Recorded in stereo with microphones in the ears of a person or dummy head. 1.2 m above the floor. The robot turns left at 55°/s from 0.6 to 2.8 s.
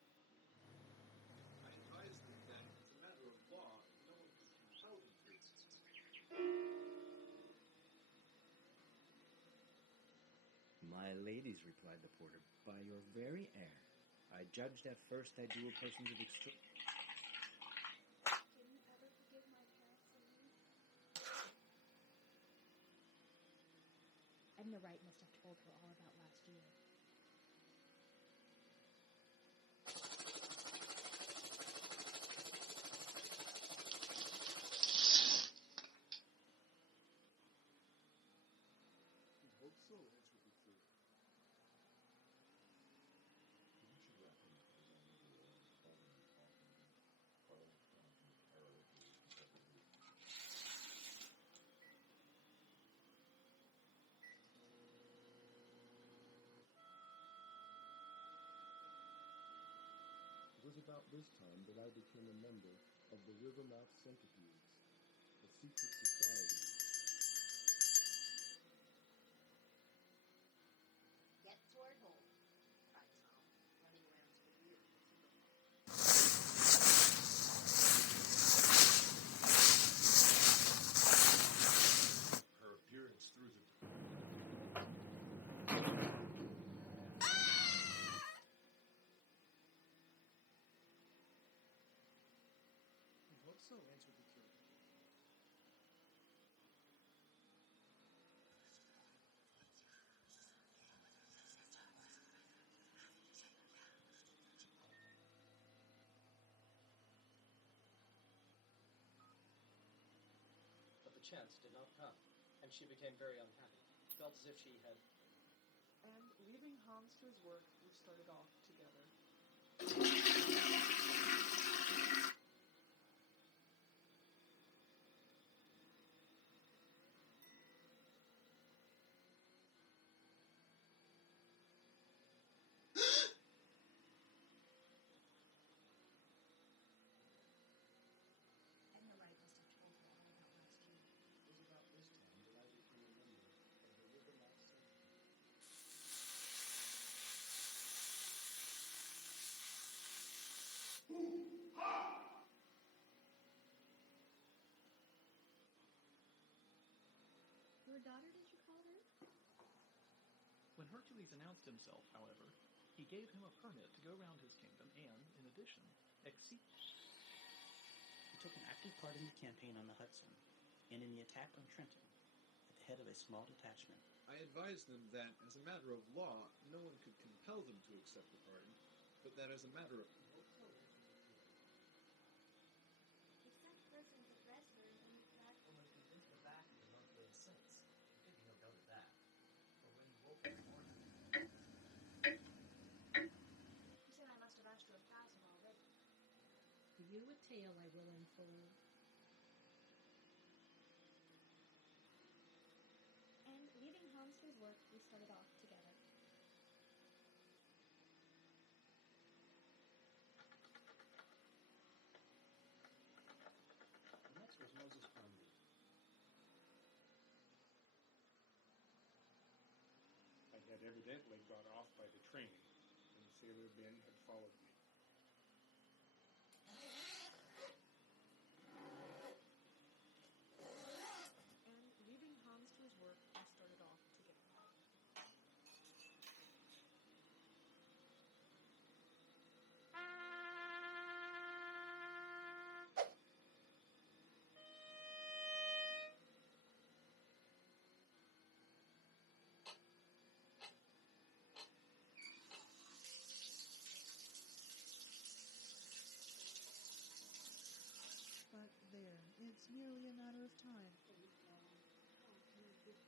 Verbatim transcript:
I advised them that it's a matter of law, no one can consult with you. My ladies, replied the porter, by your very air, I judged at first I do a persons of extra... Didn't you ever forgive my parents and me? Edna Wright must have told her all about last year. I hope so, answered the truth. Didn't you wrap him up in his own world, holding him talking, Carl found from the terror of his every It was about this time that I became a member of the Rivermouth Centrifuges, a secret society. Get toward home, cried Tom, running around to the rear of the timber. Her appearance through the I hope so, answered the curate. But the chance did not come, and she became very unhappy. Felt as if she had... And leaving Hans to his work, we started off together. Edna Wright must have told her all about last year. It was about this time that I became a member of the Rivermouth Centrifuge. Hoo-ha! Your daughter, did you call her? When Hercules announced himself, however, he gave him a permit to go round his kingdom and, in addition, exceed... He took an active part in the campaign on the Hudson, and in the attack on Trenton, at the head of a small detachment. I advised them that, as a matter of law, no one could compel them to accept the pardon, but that as a matter of... Except persons of wrestlers and that... Well, when convinced the back of the North Wales Saints, maybe he'll go to that. Or when he woke in the morning... He said I must have asked you a thousand already. For you a tale I will unfold. And leaving Hans to his work, we started off together. The next was Moses Grundy. I had evidently got off by the train, and Sailor Ben had followed me. And leaving Hans to his work, we started off together. But there, it's merely a matter of time.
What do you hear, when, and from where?
1.6 s a man speaking: 80° right, 5 m; by 5.4 s 145° right, 5 m
4.4 s a bird: 60° right (ahead or behind), 2.5 m
6.3 s a piano: 45° right (ahead or behind), 3 m
10.8 s a man speaking: 35° right (ahead or behind), 0.7 m
15.5 s typing on a keyboard: 20° left (ahead or behind), 1.7 m
18.5 s a woman speaking: 50° right (ahead or behind), 2.5 m
21.1 s a zipper: 70° right (ahead or behind), 1.8 m
24.6 s a woman speaking: 5° left (ahead or behind), 0.5 m
29.9 s typing on a keyboard: 20° right (ahead or behind), 2.5 m
33.9 s tearing paper: 30° right (ahead or behind), 1.0 m
39.4 s a man speaking: 20° left (ahead or behind), 2.0 m
43.8 s a man speaking: 30° right (ahead or behind), 4 m
48.8 s tearing paper: 35° right (ahead or behind), 2 m
51.8 s a microwave: 15° right (ahead or behind), 1.0 m
56.8 s a flute: 25° right (ahead or behind), 2.5 m
60.6 s a man speaking: 50° left (ahead or behind), 0.9 m
65.8 s a bell: 80° left, 1.0 m
71.4 s a woman speaking: 10° right (ahead or behind), 4.5 m
75.9 s crumpling: 75° left (ahead or behind), 0.5 m
82.5 s a man speaking: 85° right, 2 m
83.8 s a buzzer: 5° right (ahead or behind), 0.8 m
87.2 s a scream: 75° left (ahead or behind), 1.5 m
93.3 s a man speaking: 50° left (ahead or behind), 1.3 m
98.5 s whispering: 65° right (ahead or behind), 1.0 m
104.8 s a microwave: centre (ahead or behind), 4.5 m
111.0 s a man speaking: 30° left (ahead or behind), 2.5 m
114.1 s keys jangling: 10° right (ahead or behind), 0.8 m
116.0 s a woman speaking: 15° right (ahead or behind), 2.0 m
119.8 s a toilet flushing: 45° left (ahead or behind), 1.0 m
127.4 s a clink: 35° right (ahead or behind), 5.5 m
132.9 s a gasp: 35° left (ahead or behind), 0.9 m
138.9 s a woman speaking: 80° right, 3 m
141.4 s a man speaking: 60° right (ahead or behind), 4 m
145.6 s frying: 5° left (ahead or behind), 1.5 m
151.1 s a shout: centre (ahead or behind), 2 m
157.9 s a woman speaking: 75° right (ahead or behind), 0.9 m
159.2 s running footsteps: 20° left (ahead or behind), 4 m
160.8 s a man speaking: 10° left (ahead or behind), 1.2 m
166.7 s a blender: 30° left (ahead or behind), 2.5 m
168.3 s a man speaking: 40° left (ahead or behind), 1.0 m
174.3 s a man speaking: 50° right (ahead or behind), 1.1 m
180.1 s a man speaking: 30° right (ahead or behind), 3.5 m
183.4 s a woman speaking: 35° right (ahead or behind), 4 m
185.6 s a man speaking: 50° right (ahead or behind), 4 m
190.4 s ticking: 70° left (ahead or behind), 1.7 m
194.1 s a woman speaking: 65° right (ahead or behind), 3 m
197.0 s a woman speaking: 50° right (ahead or behind), 1.0 m
203.4 s a woman speaking: 35° left (ahead or behind), 1.6 m
210.4 s a squeak: 45° left (ahead or behind), 0.9 m
214.3 s a man speaking: 15° right (ahead or behind), 3 m
220.5 s a man speaking: 40° left (ahead or behind), 1.7 m
226.5 s a zipper: 10° left (ahead or behind), 3 m
231.7 s a woman speaking: 70° left (ahead or behind), 1.3 m
233.3 s dishes clattering: 45° right (ahead or behind), 1.9 m
239.9 s a trumpet: centre (ahead or behind), 1.5 m
243.0 s a whoosh: 55° right (ahead or behind), 0.5 m
244.6 s a violin: 5° right (ahead or behind), 1.7 m
249.7 s ticking: 5° left (ahead or behind), 2.5 m
252.2 s a running tap: 80° right, 2.5 m
258.5 s a woman speaking: 15° left (ahead or behind), 0.8 m
261.1 s a woman speaking: 20° left (ahead or behind), 3.5 m